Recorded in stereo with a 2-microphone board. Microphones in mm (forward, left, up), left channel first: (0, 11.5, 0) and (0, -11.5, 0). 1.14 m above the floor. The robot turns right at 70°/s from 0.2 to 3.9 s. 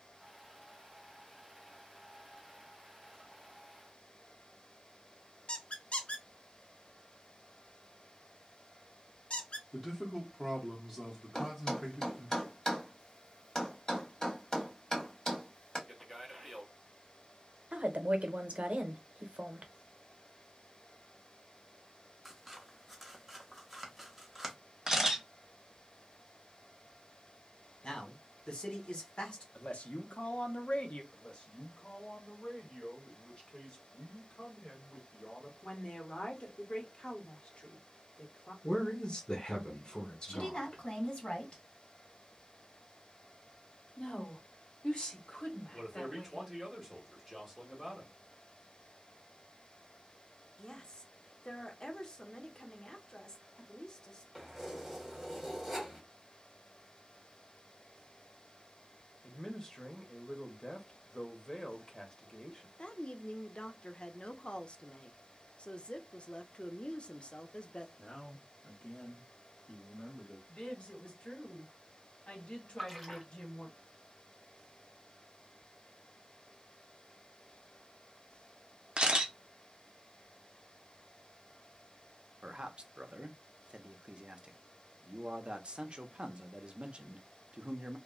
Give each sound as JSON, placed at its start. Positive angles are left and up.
{"t": 5.5, "sound": "a squeak", "side_deg": 60, "distance_m": 0.5}
{"t": 9.7, "sound": "a man speaking", "side_deg": -10, "distance_m": 0.8}
{"t": 11.3, "sound": "a thud", "side_deg": 20, "distance_m": 1.2}
{"t": 15.9, "sound": "a man speaking", "side_deg": 0, "distance_m": 0.8}
{"t": 17.7, "sound": "a woman speaking", "side_deg": -75, "distance_m": 0.7}
{"t": 22.2, "sound": "scissors", "side_deg": -10, "distance_m": 0.8}
{"t": 24.9, "sound": "a camera shutter", "side_deg": -20, "distance_m": 1.2}
{"t": 27.8, "sound": "a man speaking", "side_deg": 60, "distance_m": 1.1}
{"t": 29.6, "sound": "a man speaking", "side_deg": 70, "distance_m": 0.7}
{"t": 31.1, "sound": "a man speaking", "side_deg": 60, "distance_m": 1.2}
{"t": 35.6, "sound": "a woman speaking", "side_deg": 55, "distance_m": 1.0}
{"t": 38.6, "sound": "a man speaking", "side_deg": 30, "distance_m": 1.1}
{"t": 40.3, "sound": "a woman speaking", "side_deg": 55, "distance_m": 1.3}
{"t": 44.0, "sound": "a woman speaking", "side_deg": 50, "distance_m": 1.2}
{"t": 45.7, "sound": "a man speaking", "side_deg": 0, "distance_m": 1.1}
{"t": 50.6, "sound": "a woman speaking", "side_deg": 35, "distance_m": 0.7}
{"t": 54.4, "sound": "keys jangling", "side_deg": -10, "distance_m": 1.1}
{"t": 59.2, "sound": "a man speaking", "side_deg": 30, "distance_m": 0.7}
{"t": 62.8, "sound": "a woman speaking", "side_deg": 55, "distance_m": 0.5}
{"t": 68.0, "sound": "a man speaking", "side_deg": 15, "distance_m": 1.0}
{"t": 70.5, "sound": "a woman speaking", "side_deg": 60, "distance_m": 1.3}
{"t": 72.8, "sound": "a splash", "side_deg": 5, "distance_m": 0.7}
{"t": 79.0, "sound": "a camera shutter", "side_deg": -50, "distance_m": 0.6}
{"t": 82.4, "sound": "a man speaking", "side_deg": -55, "distance_m": 0.5}